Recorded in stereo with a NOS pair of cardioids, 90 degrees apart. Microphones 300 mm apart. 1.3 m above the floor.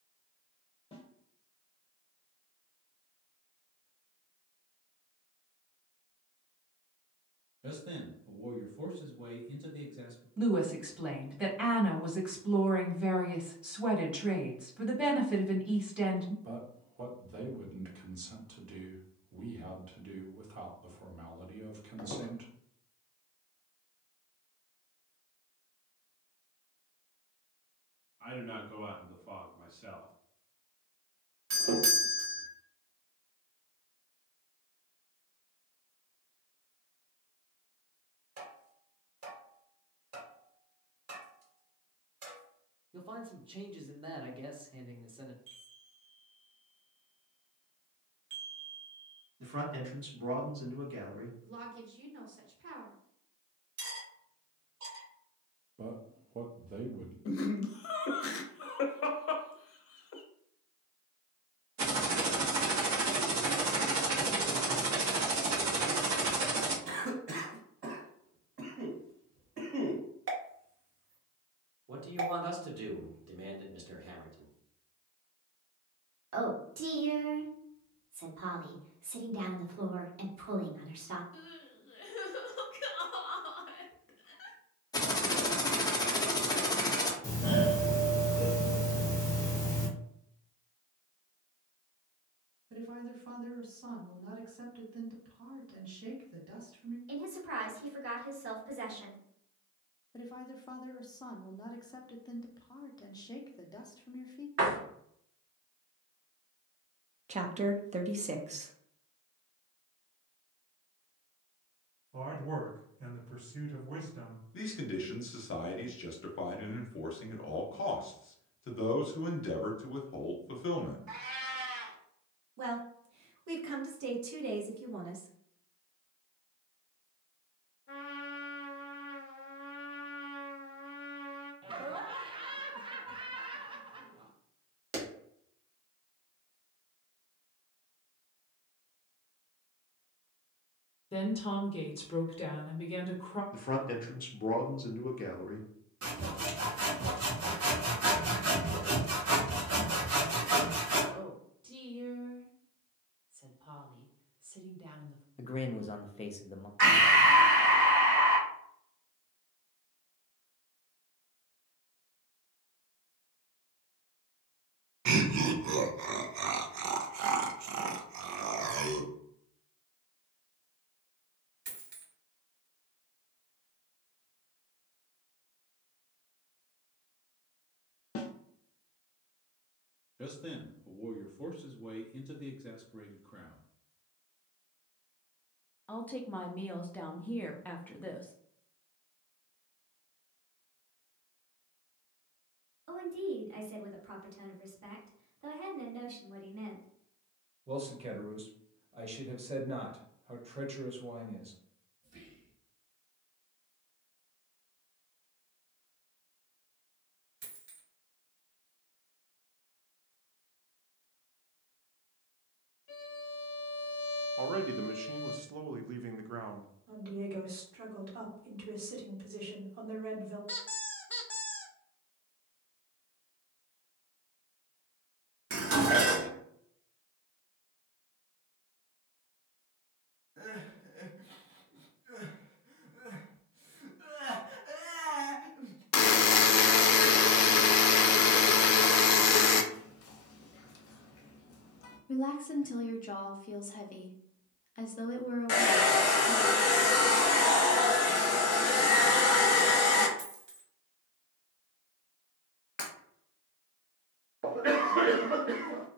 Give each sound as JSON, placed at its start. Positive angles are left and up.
{"t": 0.9, "sound": "a snare drum", "azimuth_deg": 20, "distance_m": 1.0}
{"t": 7.6, "sound": "a man speaking", "azimuth_deg": -25, "distance_m": 1.1}
{"t": 10.4, "sound": "a woman speaking", "azimuth_deg": -5, "distance_m": 1.0}
{"t": 16.4, "sound": "a man speaking", "azimuth_deg": -55, "distance_m": 1.3}
{"t": 22.0, "sound": "a squeak", "azimuth_deg": 50, "distance_m": 0.9}
{"t": 28.2, "sound": "a man speaking", "azimuth_deg": -40, "distance_m": 1.5}
{"t": 31.5, "sound": "a doorbell", "azimuth_deg": -65, "distance_m": 1.5}
{"t": 38.4, "sound": "tapping", "azimuth_deg": -60, "distance_m": 1.7}
{"t": 42.9, "sound": "a man speaking", "azimuth_deg": -15, "distance_m": 0.8}
{"t": 45.5, "sound": "a chime", "azimuth_deg": -45, "distance_m": 1.0}
{"t": 49.4, "sound": "a man speaking", "azimuth_deg": -50, "distance_m": 1.7}
{"t": 51.4, "sound": "a woman speaking", "azimuth_deg": -40, "distance_m": 1.2}
{"t": 53.8, "sound": "cutlery clinking", "azimuth_deg": -65, "distance_m": 1.4}
{"t": 55.8, "sound": "a man speaking", "azimuth_deg": -30, "distance_m": 0.5}
{"t": 57.2, "sound": "laughter", "azimuth_deg": 50, "distance_m": 0.7}
{"t": 61.8, "sound": "typing on a keyboard", "azimuth_deg": -65, "distance_m": 1.2}
{"t": 66.8, "sound": "a cough", "azimuth_deg": -55, "distance_m": 1.8}
{"t": 70.3, "sound": "a pop", "azimuth_deg": -55, "distance_m": 0.9}
{"t": 71.9, "sound": "a man speaking", "azimuth_deg": -60, "distance_m": 1.5}
{"t": 76.3, "sound": "a woman speaking", "azimuth_deg": -65, "distance_m": 1.5}
{"t": 81.3, "sound": "crying", "azimuth_deg": 45, "distance_m": 0.8}
{"t": 84.9, "sound": "typing on a keyboard", "azimuth_deg": 15, "distance_m": 0.7}
{"t": 87.2, "sound": "a doorbell", "azimuth_deg": 10, "distance_m": 0.9}
{"t": 92.7, "sound": "a woman speaking", "azimuth_deg": -55, "distance_m": 1.8}
{"t": 97.1, "sound": "a woman speaking", "azimuth_deg": -55, "distance_m": 1.6}
{"t": 100.1, "sound": "a woman speaking", "azimuth_deg": 15, "distance_m": 0.7}
{"t": 104.6, "sound": "a door slam", "azimuth_deg": -60, "distance_m": 1.5}
{"t": 107.3, "sound": "a woman speaking", "azimuth_deg": -25, "distance_m": 0.6}
{"t": 112.1, "sound": "a man speaking", "azimuth_deg": -40, "distance_m": 1.3}
{"t": 114.5, "sound": "a man speaking", "azimuth_deg": 45, "distance_m": 0.9}
{"t": 121.1, "sound": "a cat meowing", "azimuth_deg": -55, "distance_m": 1.6}
{"t": 122.6, "sound": "a woman speaking", "azimuth_deg": -70, "distance_m": 1.1}
{"t": 127.9, "sound": "a trumpet", "azimuth_deg": 45, "distance_m": 0.6}
{"t": 131.6, "sound": "laughter", "azimuth_deg": -20, "distance_m": 0.6}
{"t": 134.9, "sound": "a clap", "azimuth_deg": -65, "distance_m": 1.2}
{"t": 141.1, "sound": "a woman speaking", "azimuth_deg": 20, "distance_m": 0.9}
{"t": 143.5, "sound": "a man speaking", "azimuth_deg": 30, "distance_m": 0.6}
{"t": 146.0, "sound": "sawing", "azimuth_deg": -60, "distance_m": 1.4}
{"t": 151.1, "sound": "a woman speaking", "azimuth_deg": -15, "distance_m": 1.0}
{"t": 155.4, "sound": "a man speaking", "azimuth_deg": 20, "distance_m": 0.5}
{"t": 156.8, "sound": "breathing", "azimuth_deg": -65, "distance_m": 1.9}
{"t": 165.1, "sound": "laughter", "azimuth_deg": -70, "distance_m": 0.7}
{"t": 171.7, "sound": "a dropped coin", "azimuth_deg": -55, "distance_m": 2.0}
{"t": 178.2, "sound": "a snare drum", "azimuth_deg": 55, "distance_m": 0.5}
{"t": 180.2, "sound": "a man speaking", "azimuth_deg": -5, "distance_m": 0.6}
{"t": 185.9, "sound": "a woman speaking", "azimuth_deg": 5, "distance_m": 0.5}
{"t": 192.9, "sound": "a woman speaking", "azimuth_deg": -70, "distance_m": 1.3}
{"t": 197.7, "sound": "a man speaking", "azimuth_deg": -20, "distance_m": 1.0}
{"t": 202.0, "sound": "whispering", "azimuth_deg": -40, "distance_m": 1.3}
{"t": 207.4, "sound": "a dropped coin", "azimuth_deg": -65, "distance_m": 1.9}
{"t": 212.9, "sound": "a violin", "azimuth_deg": 65, "distance_m": 0.7}
{"t": 214.4, "sound": "a man speaking", "azimuth_deg": -65, "distance_m": 0.6}
{"t": 216.9, "sound": "a woman speaking", "azimuth_deg": -65, "distance_m": 1.6}
{"t": 220.5, "sound": "a squeak", "azimuth_deg": 5, "distance_m": 0.6}
{"t": 225.5, "sound": "dishes clattering", "azimuth_deg": -55, "distance_m": 1.1}
{"t": 230.4, "sound": "crying", "azimuth_deg": -45, "distance_m": 1.5}
{"t": 235.9, "sound": "a buzzer", "azimuth_deg": 60, "distance_m": 0.5}
{"t": 239.7, "sound": "whispering", "azimuth_deg": 55, "distance_m": 0.8}
{"t": 242.1, "sound": "a woman speaking", "azimuth_deg": 25, "distance_m": 0.7}
{"t": 245.5, "sound": "a hair dryer", "azimuth_deg": 55, "distance_m": 0.8}
{"t": 250.2, "sound": "a dropped coin", "azimuth_deg": -70, "distance_m": 1.8}
{"t": 252.8, "sound": "breaking glass", "azimuth_deg": 35, "distance_m": 1.2}
{"t": 254.4, "sound": "a cough", "azimuth_deg": -40, "distance_m": 0.5}